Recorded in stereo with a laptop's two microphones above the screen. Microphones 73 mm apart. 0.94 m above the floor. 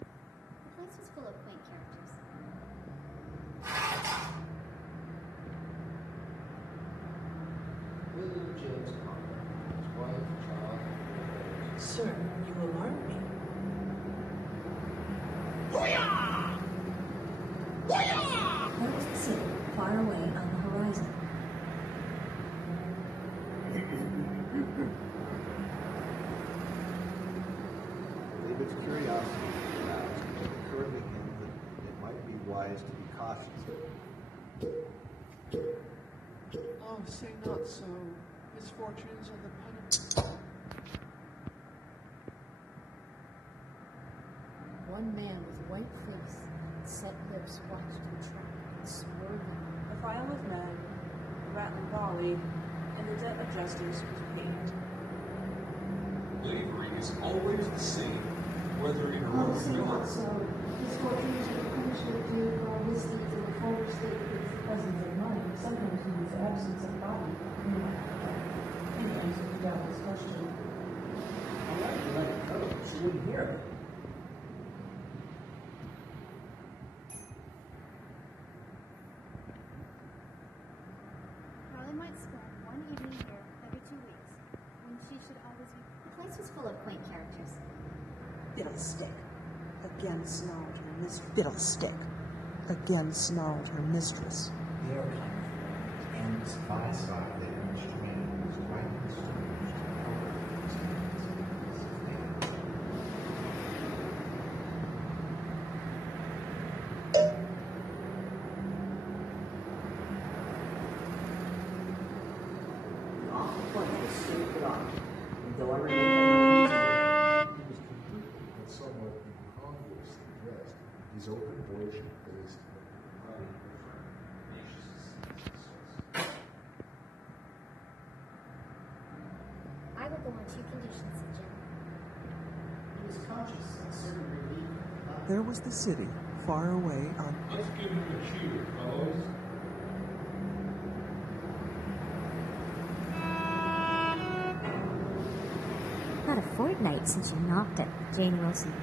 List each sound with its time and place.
0.7 s a woman speaking: 65° right (ahead or behind), 2 m
3.6 s dishes clattering: 45° right (ahead or behind), 3 m
8.1 s a man speaking: 30° right (ahead or behind), 7 m
11.8 s a woman speaking: 25° right (ahead or behind), 4 m
15.7 s a shout: 20° left (ahead or behind), 1.7 m
18.8 s a woman speaking: 85° right, 5 m
23.5 s laughter: 45° right (ahead or behind), 1.0 m
28.4 s a man speaking: 60° right (ahead or behind), 2.5 m
33.7 s a pop: 25° right (ahead or behind), 4.5 m
36.8 s a woman speaking: 15° left (ahead or behind), 2.0 m
39.9 s a gunshot: 50° left (ahead or behind), 0.9 m
44.9 s a woman speaking: 55° right (ahead or behind), 1.2 m
49.9 s a woman speaking: 50° right (ahead or behind), 2.5 m
56.4 s a man speaking: 85° right, 7 m
59.3 s a woman speaking: 65° right (ahead or behind), 7.5 m
64.7 s a woman speaking: 60° right (ahead or behind), 6 m
71.7 s a man speaking: 55° right (ahead or behind), 7 m
77.1 s a bicycle bell: 85° right, 10 m
81.7 s a woman speaking: 30° left (ahead or behind), 1.9 m
86.0 s a woman speaking: 50° right (ahead or behind), 3.5 m
88.6 s a woman speaking: 50° left (ahead or behind), 2.5 m
91.4 s a woman speaking: 60° left (ahead or behind), 0.5 m
94.8 s a man speaking: 20° right (ahead or behind), 5 m
96.6 s a man speaking: 60° right (ahead or behind), 4.5 m
102.4 s a pop: 45° right (ahead or behind), 3 m
107.1 s a cowbell: 55° right (ahead or behind), 0.5 m
113.2 s a man speaking: 55° right (ahead or behind), 3 m
115.9 s a violin: 15° left (ahead or behind), 0.7 m
117.5 s a man speaking: 75° right (ahead or behind), 9 m
123.2 s a man speaking: 70° right (ahead or behind), 9.5 m
126.1 s a clap: 25° right (ahead or behind), 3 m
130.0 s a woman speaking: 20° right (ahead or behind), 3.5 m
132.9 s a man speaking: 75° right (ahead or behind), 8.5 m
135.3 s a woman speaking: 40° right (ahead or behind), 0.5 m
137.5 s a man speaking: 25° right (ahead or behind), 8.5 m
143.1 s a violin: centre (ahead or behind), 1.7 m
144.6 s a piano: 40° right (ahead or behind), 6 m
146.3 s a woman speaking: 35° left (ahead or behind), 0.5 m